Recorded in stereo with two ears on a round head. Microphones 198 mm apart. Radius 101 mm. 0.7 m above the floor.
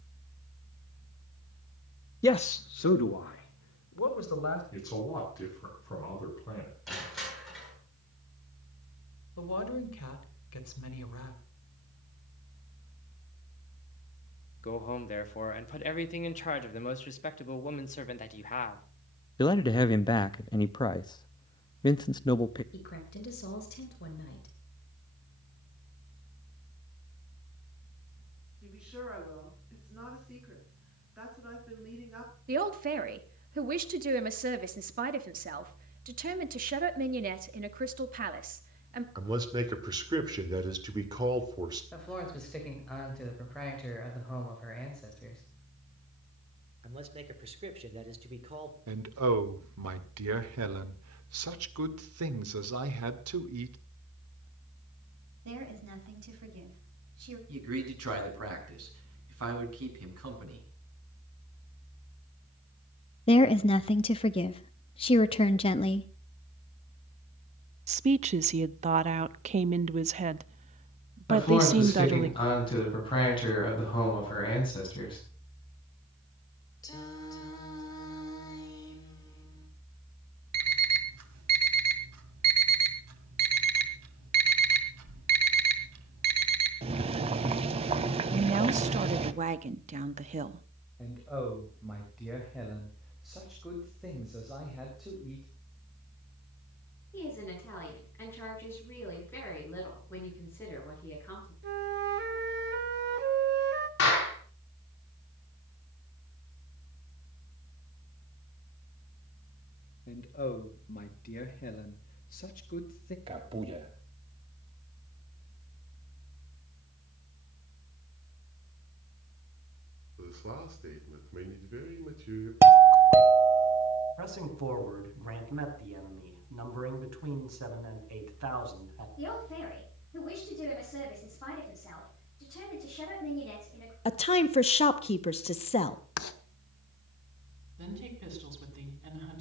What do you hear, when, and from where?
2.2 s a man speaking: 15° left (ahead or behind), 0.6 m; by 4.6 s 80° left, 2.5 m
4.7 s a man speaking: 15° left (ahead or behind), 9.5 m
6.9 s crushing: centre (ahead or behind), 9.5 m
9.4 s a woman speaking: 75° left (ahead or behind), 2.5 m
14.6 s a man speaking: 35° left (ahead or behind), 1.2 m
19.4 s a man speaking: 20° left (ahead or behind), 0.5 m
22.7 s a woman speaking: 45° left (ahead or behind), 3.5 m
28.6 s a woman speaking: 5° right (ahead or behind), 8.5 m
32.5 s a man speaking: 40° right (ahead or behind), 1.5 m
39.1 s a man speaking: 20° right (ahead or behind), 2 m
41.9 s a man speaking: 5° left (ahead or behind), 3.5 m
46.8 s a man speaking: 25° right (ahead or behind), 2.5 m
48.9 s a man speaking: 75° right (ahead or behind), 1.7 m
55.5 s a woman speaking: 70° right (ahead or behind), 4 m
57.5 s a man speaking: 70° right (ahead or behind), 6 m
63.3 s a woman speaking: 25° left (ahead or behind), 0.6 m
67.9 s a woman speaking: 30° right (ahead or behind), 0.5 m
71.3 s a man speaking: 20° left (ahead or behind), 6.5 m
76.8 s singing: 15° left (ahead or behind), 2 m
80.5 s an alarm clock: 85° right, 2.0 m
86.8 s boiling: 25° right (ahead or behind), 0.6 m
88.3 s a woman speaking: 30° right (ahead or behind), 0.8 m
91.0 s a man speaking: centre (ahead or behind), 4 m
97.1 s a woman speaking: 10° left (ahead or behind), 8.5 m
101.6 s a flute: 50° right (ahead or behind), 1.7 m
104.0 s a clap: 50° left (ahead or behind), 7.5 m
110.1 s a man speaking: 35° left (ahead or behind), 1.5 m
113.3 s a man speaking: 25° right (ahead or behind), 1.5 m
120.2 s a man speaking: 50° right (ahead or behind), 2.5 m
122.6 s a doorbell: 10° right (ahead or behind), 0.9 m
124.2 s a man speaking: 75° right (ahead or behind), 4.5 m
129.2 s a man speaking: 15° left (ahead or behind), 9 m
134.1 s a woman speaking: 30° left (ahead or behind), 0.9 m
136.2 s writing: 70° left (ahead or behind), 1.2 m
137.8 s a woman speaking: 60° right (ahead or behind), 5.5 m